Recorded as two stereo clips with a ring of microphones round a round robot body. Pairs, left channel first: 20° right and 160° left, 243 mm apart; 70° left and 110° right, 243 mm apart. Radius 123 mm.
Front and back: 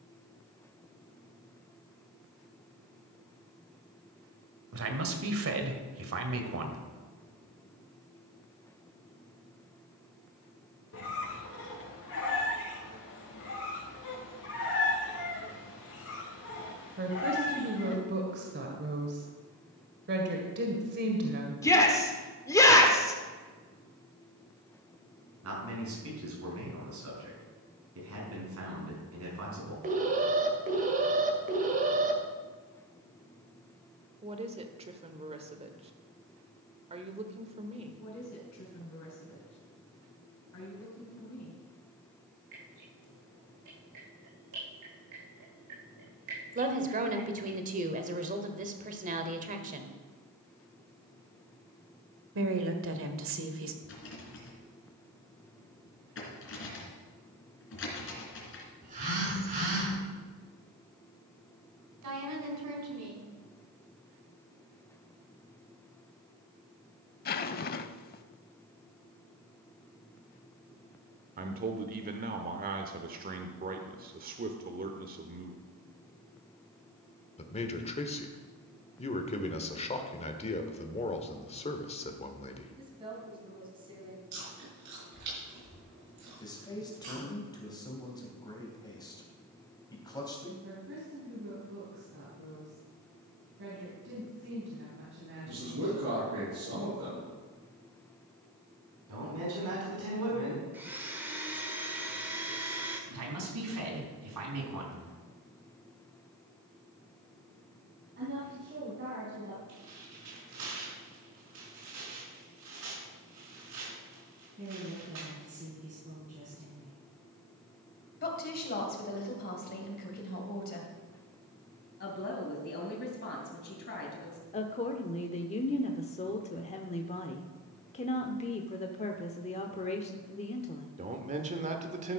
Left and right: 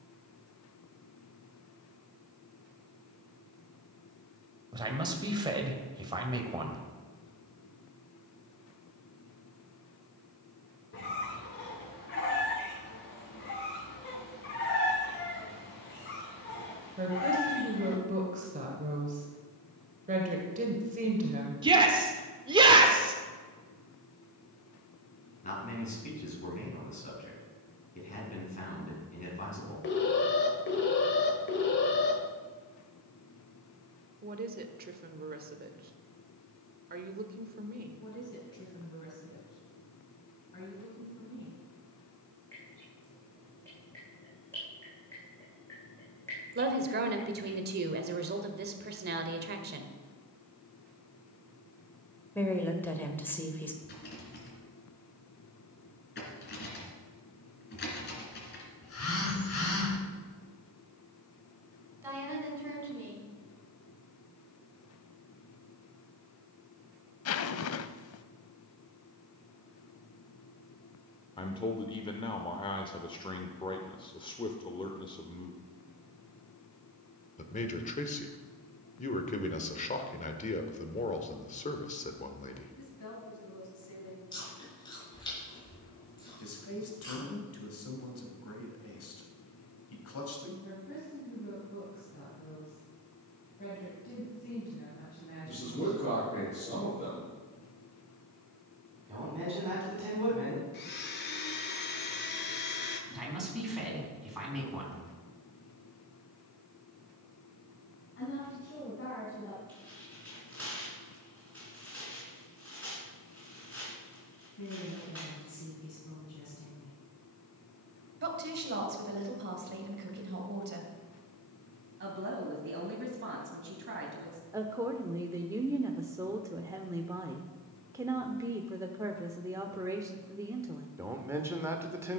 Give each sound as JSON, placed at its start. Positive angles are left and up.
{"t": 4.7, "sound": "a man speaking", "azimuth_deg": 175, "distance_m": 1.8}
{"t": 10.9, "sound": "a squeak", "azimuth_deg": 20, "distance_m": 3.0}
{"t": 17.0, "sound": "a woman speaking", "azimuth_deg": -165, "distance_m": 1.9}
{"t": 21.6, "sound": "a shout", "azimuth_deg": -80, "distance_m": 1.5}
{"t": 25.4, "sound": "a man speaking", "azimuth_deg": 130, "distance_m": 5.0}
{"t": 29.8, "sound": "an alarm", "azimuth_deg": 105, "distance_m": 1.7}
{"t": 34.2, "sound": "a woman speaking", "azimuth_deg": -145, "distance_m": 1.2}
{"t": 38.0, "sound": "a woman speaking", "azimuth_deg": 0, "distance_m": 4.5}
{"t": 42.5, "sound": "dripping", "azimuth_deg": 150, "distance_m": 5.5}
{"t": 46.5, "sound": "a woman speaking", "azimuth_deg": -150, "distance_m": 1.4}
{"t": 52.4, "sound": "a woman speaking", "azimuth_deg": 150, "distance_m": 1.5}
{"t": 53.8, "sound": "a rattle", "azimuth_deg": 15, "distance_m": 3.0}
{"t": 58.8, "sound": "a phone buzzing", "azimuth_deg": 100, "distance_m": 6.0}
{"t": 62.0, "sound": "a woman speaking", "azimuth_deg": 170, "distance_m": 4.5}
{"t": 67.2, "sound": "a zipper", "azimuth_deg": 35, "distance_m": 0.5}
{"t": 71.4, "sound": "a man speaking", "azimuth_deg": 130, "distance_m": 0.9}
{"t": 77.4, "sound": "a man speaking", "azimuth_deg": 25, "distance_m": 1.2}
{"t": 82.8, "sound": "a woman speaking", "azimuth_deg": 90, "distance_m": 3.5}
{"t": 84.3, "sound": "chewing", "azimuth_deg": 140, "distance_m": 6.5}
{"t": 86.4, "sound": "a man speaking", "azimuth_deg": 50, "distance_m": 3.0}
{"t": 90.6, "sound": "a woman speaking", "azimuth_deg": 120, "distance_m": 3.0}
{"t": 95.5, "sound": "a man speaking", "azimuth_deg": 130, "distance_m": 6.0}
{"t": 99.1, "sound": "a man speaking", "azimuth_deg": 165, "distance_m": 4.0}
{"t": 100.7, "sound": "a blender", "azimuth_deg": 80, "distance_m": 1.5}
{"t": 103.1, "sound": "a man speaking", "azimuth_deg": 160, "distance_m": 4.0}
{"t": 108.2, "sound": "a woman speaking", "azimuth_deg": 110, "distance_m": 3.5}
{"t": 109.7, "sound": "tearing paper", "azimuth_deg": 150, "distance_m": 6.0}
{"t": 114.6, "sound": "a woman speaking", "azimuth_deg": 100, "distance_m": 4.5}
{"t": 118.2, "sound": "a woman speaking", "azimuth_deg": -70, "distance_m": 2.5}
{"t": 122.0, "sound": "a woman speaking", "azimuth_deg": -70, "distance_m": 3.0}
{"t": 124.5, "sound": "a woman speaking", "azimuth_deg": -50, "distance_m": 0.8}
{"t": 131.0, "sound": "a man speaking", "azimuth_deg": 175, "distance_m": 1.3}